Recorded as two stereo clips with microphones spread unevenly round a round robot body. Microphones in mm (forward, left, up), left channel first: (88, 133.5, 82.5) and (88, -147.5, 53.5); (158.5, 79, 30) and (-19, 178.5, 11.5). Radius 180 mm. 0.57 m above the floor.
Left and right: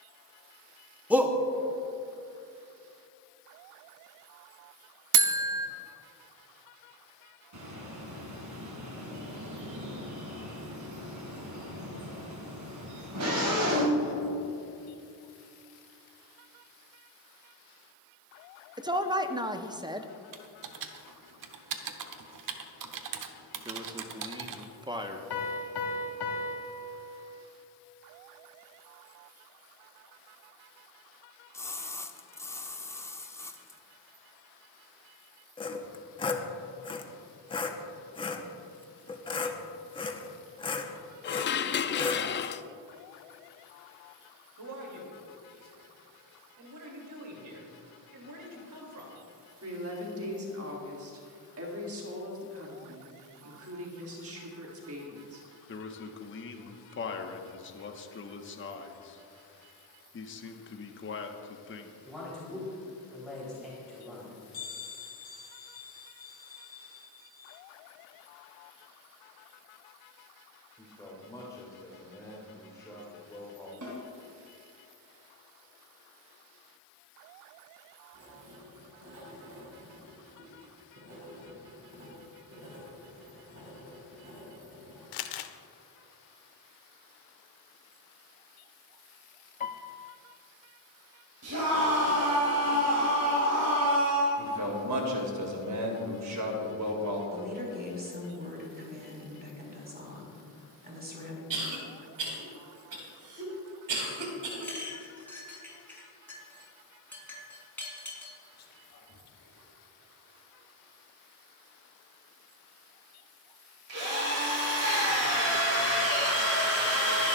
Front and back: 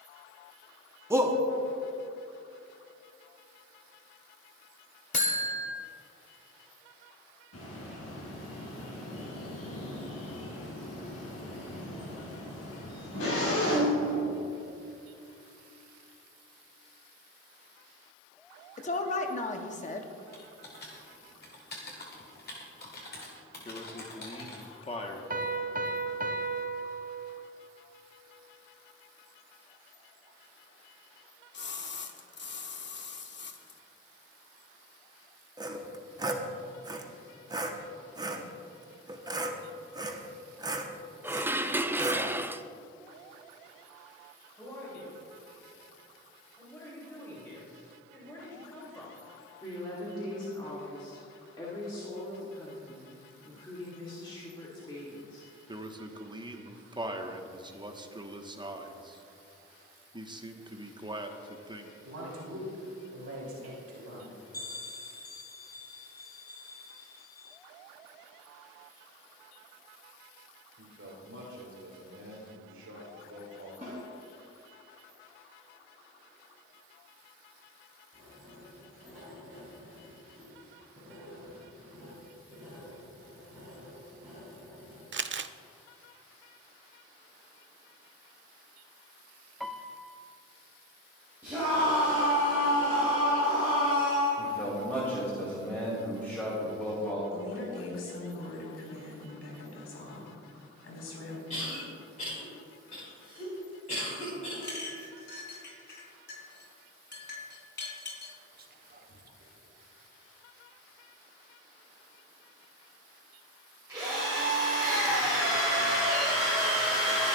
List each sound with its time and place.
1.1 s a shout: 155° right, 0.8 m
5.1 s a buzzer: 100° right, 0.7 m
7.5 s a bird: 65° right, 2.5 m
13.1 s a scream: 70° right, 5 m
18.8 s a woman speaking: 40° right, 0.8 m
20.3 s typing on a keyboard: 90° right, 0.9 m
23.6 s a man speaking: 55° right, 1.0 m
25.3 s a piano: 100° left, 1.4 m
31.5 s a splash: 5° left, 1.1 m
35.6 s sawing: 155° left, 0.9 m
41.2 s dishes clattering: 90° left, 0.6 m
44.6 s a man speaking: 110° right, 2.5 m
49.6 s a woman speaking: 105° right, 2.0 m
55.7 s a man speaking: 110° left, 1.1 m
62.0 s a man speaking: straight behind, 3.5 m
64.5 s a bell: 45° left, 3.5 m
70.8 s a man speaking: 175° left, 3 m
73.8 s a snare drum: 135° right, 3.5 m
78.1 s writing: 125° right, 4.5 m
85.1 s crumpling: 110° left, 0.7 m
89.6 s a piano: 75° left, 0.7 m
91.4 s a scream: 125° right, 4.5 m
94.4 s a man speaking: 115° right, 2 m
97.3 s a woman speaking: 35° right, 4.5 m
101.5 s a cough: 100° right, 4.5 m
104.6 s a clink: 5° left, 4 m
108.5 s whispering: 125° left, 2.0 m
113.9 s a drill: 130° right, 4.5 m